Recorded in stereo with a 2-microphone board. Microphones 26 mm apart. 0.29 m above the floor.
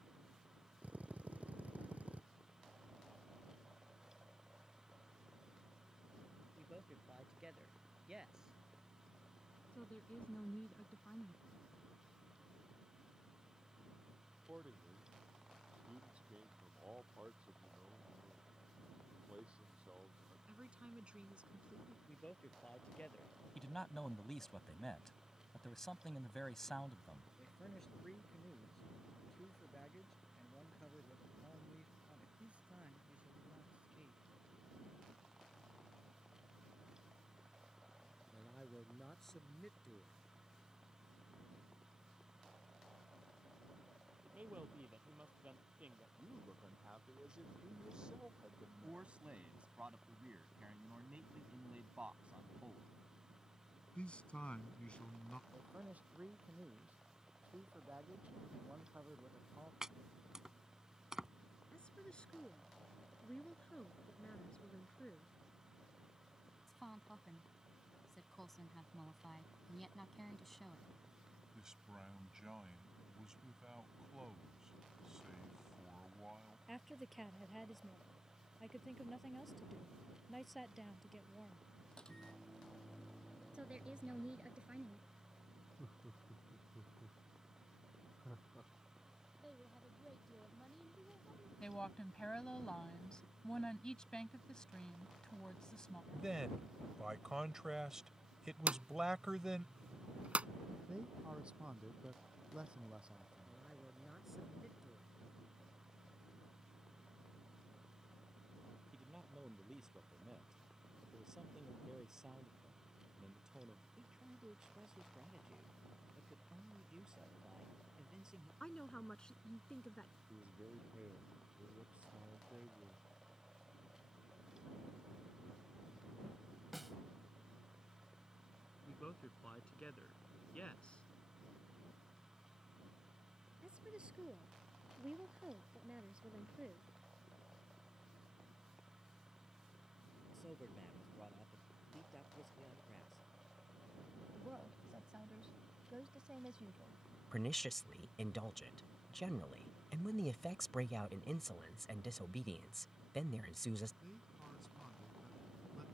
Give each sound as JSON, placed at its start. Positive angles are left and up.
{"t": 0.8, "sound": "a drill", "side_deg": -85}
{"t": 6.6, "sound": "a man speaking", "side_deg": -25}
{"t": 9.7, "sound": "a woman speaking", "side_deg": 65}
{"t": 14.5, "sound": "a man speaking", "side_deg": -50}
{"t": 20.5, "sound": "a woman speaking", "side_deg": -50}
{"t": 22.1, "sound": "a man speaking", "side_deg": 60}
{"t": 23.6, "sound": "a man speaking", "side_deg": 15}
{"t": 27.4, "sound": "a man speaking", "side_deg": 15}
{"t": 32.4, "sound": "a man speaking", "side_deg": -60}
{"t": 38.3, "sound": "a man speaking", "side_deg": 15}
{"t": 44.2, "sound": "a man speaking", "side_deg": -75}
{"t": 46.2, "sound": "a man speaking", "side_deg": -35}
{"t": 48.8, "sound": "a man speaking", "side_deg": -55}
{"t": 54.0, "sound": "a man speaking", "side_deg": 55}
{"t": 55.5, "sound": "a man speaking", "side_deg": -85}
{"t": 59.8, "sound": "chopping", "side_deg": -20}
{"t": 61.7, "sound": "a woman speaking", "side_deg": 40}
{"t": 66.7, "sound": "a woman speaking", "side_deg": 10}
{"t": 71.5, "sound": "a man speaking", "side_deg": -25}
{"t": 76.7, "sound": "a woman speaking", "side_deg": 0}
{"t": 81.9, "sound": "a microwave", "side_deg": 35}
{"t": 83.5, "sound": "a woman speaking", "side_deg": -45}
{"t": 85.8, "sound": "laughter", "side_deg": 35}
{"t": 89.4, "sound": "a woman speaking", "side_deg": 5}
{"t": 91.6, "sound": "a woman speaking", "side_deg": 30}
{"t": 96.1, "sound": "a man speaking", "side_deg": -25}
{"t": 98.7, "sound": "a drawer", "side_deg": -70}
{"t": 100.9, "sound": "a man speaking", "side_deg": -50}
{"t": 103.5, "sound": "a man speaking", "side_deg": -5}
{"t": 108.9, "sound": "a man speaking", "side_deg": -20}
{"t": 114.0, "sound": "a man speaking", "side_deg": -30}
{"t": 118.6, "sound": "a woman speaking", "side_deg": 35}
{"t": 120.3, "sound": "a man speaking", "side_deg": -65}
{"t": 126.7, "sound": "a snare drum", "side_deg": -5}
{"t": 128.8, "sound": "a man speaking", "side_deg": 50}
{"t": 133.6, "sound": "a woman speaking", "side_deg": -45}
{"t": 140.3, "sound": "a man speaking", "side_deg": 5}
{"t": 144.3, "sound": "a woman speaking", "side_deg": -40}
{"t": 147.3, "sound": "a woman speaking", "side_deg": 10}
{"t": 154.0, "sound": "a man speaking", "side_deg": 5}